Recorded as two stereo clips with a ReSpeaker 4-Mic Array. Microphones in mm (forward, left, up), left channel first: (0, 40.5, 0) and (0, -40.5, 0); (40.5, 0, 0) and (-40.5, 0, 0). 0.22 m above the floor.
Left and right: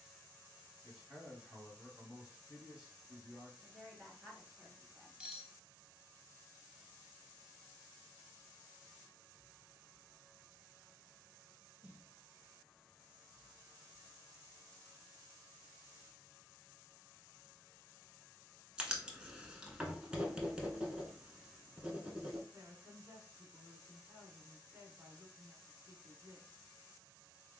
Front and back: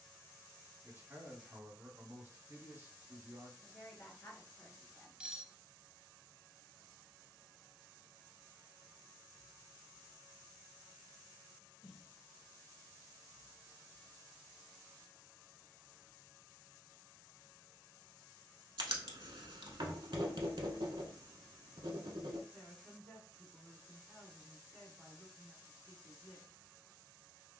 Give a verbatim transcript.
It has, however, a most hideous physiog- A very bad habit, sir, he said. There are some deaf people who can tell when he's dead by looking at the speaker's lips.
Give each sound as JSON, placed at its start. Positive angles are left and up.
{"t": 0.8, "sound": "a man speaking", "azimuth_deg": -165, "distance_m": 1.8}
{"t": 3.6, "sound": "a woman speaking", "azimuth_deg": -25, "distance_m": 1.1}
{"t": 5.2, "sound": "cutlery clinking", "azimuth_deg": -135, "distance_m": 0.5}
{"t": 11.8, "sound": "a snare drum", "azimuth_deg": -20, "distance_m": 0.8}
{"t": 18.8, "sound": "writing", "azimuth_deg": -165, "distance_m": 0.6}
{"t": 22.5, "sound": "a woman speaking", "azimuth_deg": -80, "distance_m": 1.3}